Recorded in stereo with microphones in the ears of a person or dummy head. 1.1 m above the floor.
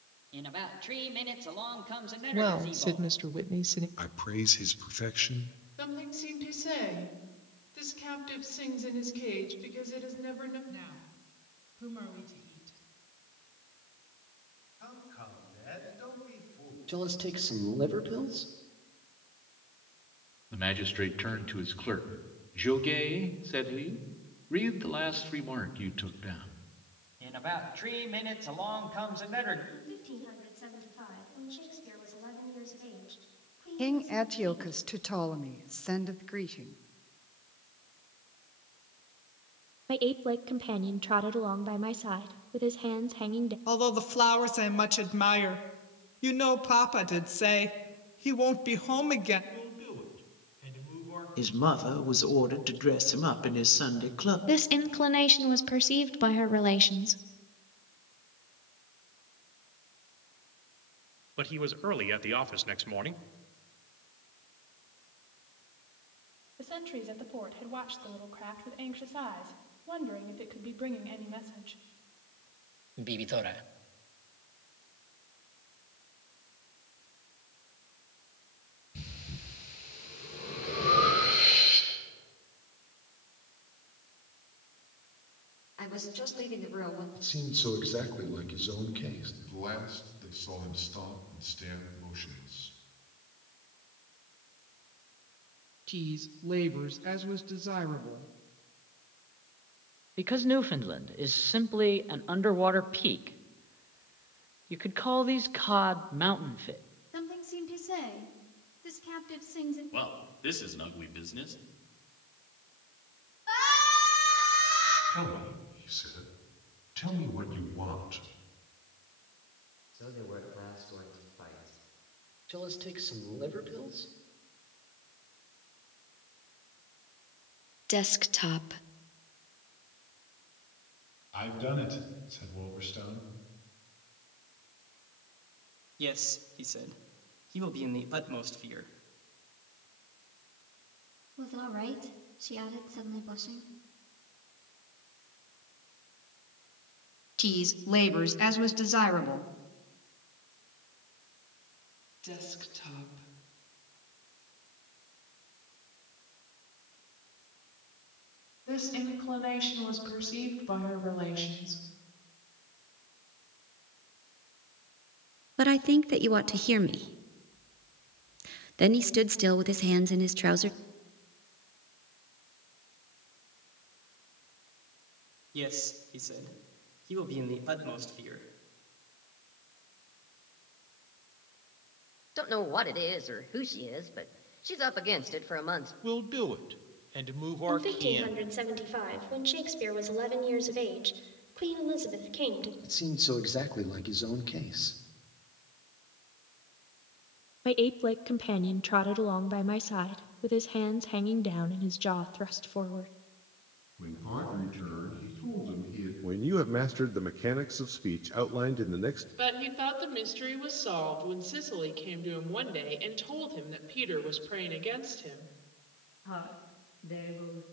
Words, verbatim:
In about three minutes, along comes another "Well," said gazebo. Mister Whitney, sitting "I praise his perfection." "Something seemed to say, 'This captive sings in his cage because it has never known.' Now, whom are we to eat?" "Come, come, Ned, don't be foolish." "Shall us take some liver pills?" The magistrate turned to his clerk. "Joguet," said he, "read the last remark you took down." In about three minutes, along comes another. In fifteen seventy-five, when Shakespeare was eleven years of age, King Antiochus to Ptolemy sendeth greeting. My ape-like companion trotted along by my side, with his hands hanging down. "Although the flowers I much admire, you know Papa did say he won't be home again." His mother was ordered to dress him up in his Sunday clothes. This inclination was perceived by her relations. But he was early at the office next morning. The sentries at the port had watched the little craft with anxious eyes, wondering if it could be bringing any message. Vivitora. I was just leaving the room. It seemed so exactly like his own case. At last, they saw him stop and stand motionless. Tease labors as was desirable. Because Newfoundland is simply an underwater peak, you could call these cod mountain fit. Something seemed to say, this captive sings in... Well, this is an ugly business. "Tell me," he said, "tell me what you want." So they were at last going to fight. "Shall us take some liver pills?" Desktop. "I've done it," said Wolverstone. "Yes," he said. "He will be in the utmost fear." "Was it all right?" she added, suddenly blushing. Tease labors as was desirable. Desktop. This inclination was perceived by her relations. "But I think that you ought to hear me." Then he stood still with his hands in his trousers. "Yes," he said. "He will be in the utmost fear." "Don't know what it is or who she is, but she's up against it for a month." "We'll do it, and move our camp." In fifteen seventy-five, when Shakespeare was eleven years of age, Queen Elizabeth came to... It seemed so exactly like his own case. My ape-like companion trotted along by my side, with his hands hanging down and his jaw thrust forward. When Pod returned, he told him he had... When you have mastered the mechanics of speech outlined in the next... But he thought the mystery was solved when Cicely came to him one day and told him that Peter was praying against him. Ah, there goes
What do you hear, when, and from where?
0.3 s a man speaking: 25° right (ahead or behind), 2 m
2.3 s a woman speaking: 25° right (ahead or behind), 0.7 m
4.0 s a man speaking: 35° left (ahead or behind), 0.8 m
5.8 s a woman speaking: 60° left (ahead or behind), 4 m
10.7 s a woman speaking: 15° right (ahead or behind), 5 m
14.8 s a man speaking: 65° left (ahead or behind), 7.5 m
16.9 s a man speaking: 25° right (ahead or behind), 1.8 m
20.5 s a man speaking: 5° left (ahead or behind), 2.5 m
27.2 s a man speaking: 10° right (ahead or behind), 2.5 m
29.7 s a woman speaking: 85° left, 7.5 m
33.8 s a woman speaking: 5° left (ahead or behind), 0.7 m
39.9 s a woman speaking: 25° right (ahead or behind), 0.6 m
43.7 s a woman speaking: 35° left (ahead or behind), 0.8 m
49.5 s a man speaking: 45° left (ahead or behind), 5 m
51.4 s a woman speaking: 85° left, 1.1 m
54.5 s a woman speaking: 40° left (ahead or behind), 0.8 m
61.4 s a man speaking: 60° right (ahead or behind), 1.0 m
66.6 s a woman speaking: 25° right (ahead or behind), 2.5 m
73.0 s a man speaking: 50° right (ahead or behind), 0.8 m
79.0 s breathing: 40° left (ahead or behind), 4 m
85.8 s a woman speaking: 60° left (ahead or behind), 5 m
87.2 s a man speaking: 10° left (ahead or behind), 5 m
89.4 s a man speaking: 50° left (ahead or behind), 5.5 m
95.9 s a woman speaking: 45° right (ahead or behind), 1.0 m
100.2 s a man speaking: 10° right (ahead or behind), 0.9 m
107.1 s a woman speaking: 55° left (ahead or behind), 2 m
109.9 s a man speaking: 65° left (ahead or behind), 3 m
113.5 s a shout: 85° left, 8.5 m
115.1 s a man speaking: 80° left, 7.5 m
119.9 s a man speaking: 80° left, 4 m
122.5 s a man speaking: 5° right (ahead or behind), 4 m
127.9 s a woman speaking: 40° left (ahead or behind), 0.8 m
131.3 s a man speaking: 50° left (ahead or behind), 7 m
136.0 s a man speaking: 80° right, 1.2 m
141.4 s a woman speaking: 60° right (ahead or behind), 1.8 m
147.4 s a woman speaking: 85° left, 1.4 m
152.2 s a woman speaking: 40° left (ahead or behind), 7 m
158.7 s a woman speaking: 70° left (ahead or behind), 5.5 m
165.6 s a woman speaking: 45° right (ahead or behind), 0.5 m
175.5 s a man speaking: 70° right (ahead or behind), 2.5 m
182.4 s a woman speaking: 20° left (ahead or behind), 1.1 m
186.0 s a man speaking: 25° right (ahead or behind), 1.2 m
187.7 s a woman speaking: 45° right (ahead or behind), 3 m
192.8 s a man speaking: 20° left (ahead or behind), 1.8 m
197.7 s a woman speaking: 25° left (ahead or behind), 0.5 m
204.0 s a man speaking: 85° left, 9 m
206.2 s a man speaking: 20° right (ahead or behind), 0.6 m
209.4 s a woman speaking: 30° right (ahead or behind), 3.5 m
216.2 s a woman speaking: 70° left (ahead or behind), 2.0 m